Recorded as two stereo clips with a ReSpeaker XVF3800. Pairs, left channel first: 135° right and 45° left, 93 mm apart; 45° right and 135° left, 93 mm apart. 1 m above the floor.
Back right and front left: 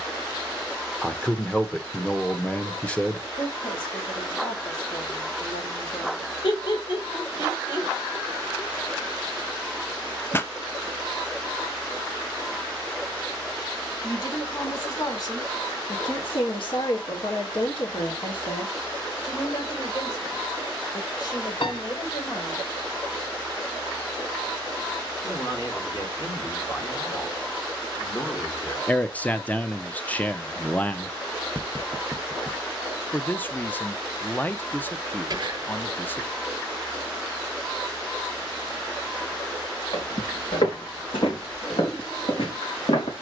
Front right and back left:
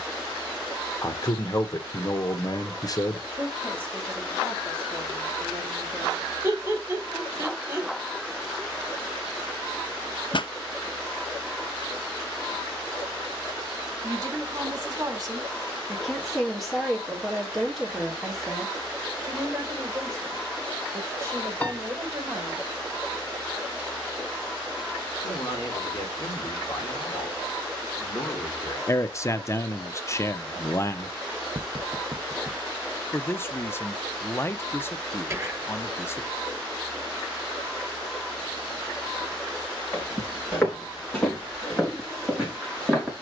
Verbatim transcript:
I couldn't help it, you know, old man, he said. You didn't call Missus Larson? I can't say I'm sorry for what I've done to her, I said. You know nothing against her. If she had done whatever her mind. You were unable to get Indy by law. Eric sat down in his chair and laughed. For this reason, light disappears on the piece of paper.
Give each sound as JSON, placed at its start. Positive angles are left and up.
{"t": 1.0, "sound": "a man speaking", "azimuth_deg": -65, "distance_m": 1.0}
{"t": 3.3, "sound": "a woman speaking", "azimuth_deg": -120, "distance_m": 4.5}
{"t": 6.4, "sound": "laughter", "azimuth_deg": -160, "distance_m": 3.5}
{"t": 10.3, "sound": "a pop", "azimuth_deg": -75, "distance_m": 0.6}
{"t": 14.0, "sound": "a woman speaking", "azimuth_deg": -175, "distance_m": 3.0}
{"t": 15.9, "sound": "a woman speaking", "azimuth_deg": -135, "distance_m": 3.5}
{"t": 19.2, "sound": "a woman speaking", "azimuth_deg": -165, "distance_m": 3.5}
{"t": 21.6, "sound": "a piano", "azimuth_deg": -120, "distance_m": 1.2}
{"t": 25.2, "sound": "a man speaking", "azimuth_deg": -95, "distance_m": 3.0}
{"t": 28.9, "sound": "a man speaking", "azimuth_deg": -75, "distance_m": 0.6}
{"t": 31.6, "sound": "tapping", "azimuth_deg": 160, "distance_m": 0.7}
{"t": 33.1, "sound": "a man speaking", "azimuth_deg": -85, "distance_m": 0.6}
{"t": 35.3, "sound": "whispering", "azimuth_deg": 75, "distance_m": 1.0}
{"t": 39.9, "sound": "footsteps", "azimuth_deg": -120, "distance_m": 4.5}